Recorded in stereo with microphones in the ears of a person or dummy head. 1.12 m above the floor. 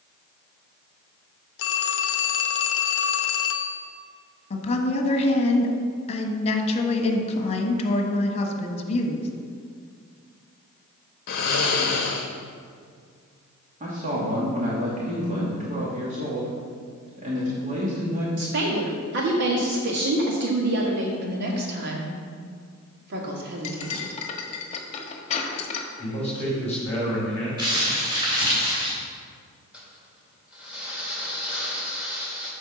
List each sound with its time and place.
1.6 s a phone ringing: 80° left, 0.7 m
4.5 s a woman speaking: 40° left (ahead or behind), 1.4 m
11.3 s snoring: 55° left (ahead or behind), 0.9 m
13.8 s a man speaking: 40° right (ahead or behind), 2.5 m
18.4 s a woman speaking: 55° right (ahead or behind), 1.5 m
21.2 s a woman speaking: 65° right (ahead or behind), 1.9 m
23.6 s cutlery clinking: 40° left (ahead or behind), 1.2 m
26.0 s a man speaking: 10° left (ahead or behind), 2.5 m
27.6 s crumpling: 20° right (ahead or behind), 2.5 m
29.7 s crumpling: 5° right (ahead or behind), 3.5 m